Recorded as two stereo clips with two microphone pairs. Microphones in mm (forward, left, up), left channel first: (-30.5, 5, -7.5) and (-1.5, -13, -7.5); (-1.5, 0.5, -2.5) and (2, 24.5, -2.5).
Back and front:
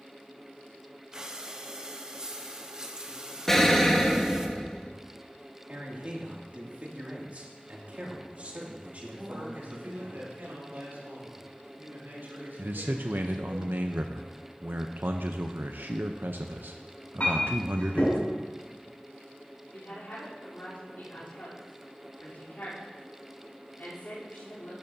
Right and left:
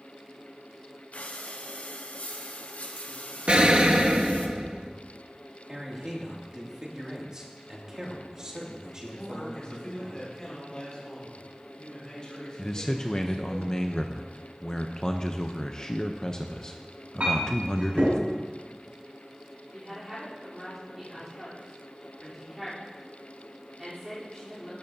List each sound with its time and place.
1.1 s breathing: 100° right, 0.9 m
3.5 s an explosion: 75° left, 0.9 m
5.7 s a man speaking: 20° left, 2.5 m
9.2 s a man speaking: 40° right, 5 m
12.6 s a man speaking: 40° right, 0.6 m
17.2 s a clink: 105° left, 5 m
19.7 s a woman speaking: 165° left, 3.5 m